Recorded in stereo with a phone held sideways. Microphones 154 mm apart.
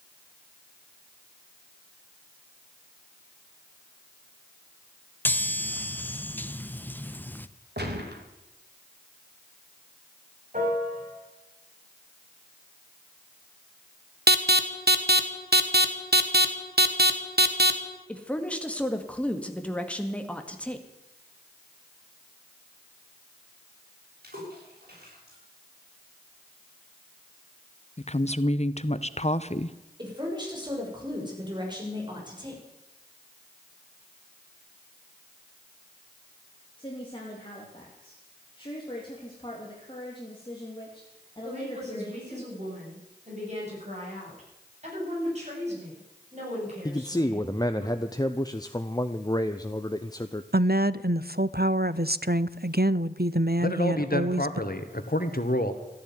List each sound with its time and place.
5.2 s a chime: 10° left (ahead or behind), 0.6 m
7.8 s a gunshot: 90° right, 2.5 m
10.5 s a piano: 50° right (ahead or behind), 6 m
14.3 s an alarm: 75° right (ahead or behind), 1.3 m
18.1 s a woman speaking: 5° left (ahead or behind), 1.8 m
24.2 s a splash: 65° right (ahead or behind), 8.5 m
28.0 s a woman speaking: 40° left (ahead or behind), 0.7 m
30.0 s a woman speaking: 25° right (ahead or behind), 6 m
36.8 s a woman speaking: 30° left (ahead or behind), 3 m
41.4 s a woman speaking: 40° right (ahead or behind), 9 m
46.9 s a man speaking: 25° left (ahead or behind), 0.7 m
50.5 s a woman speaking: 70° right (ahead or behind), 0.6 m
53.6 s a man speaking: 65° left (ahead or behind), 1.4 m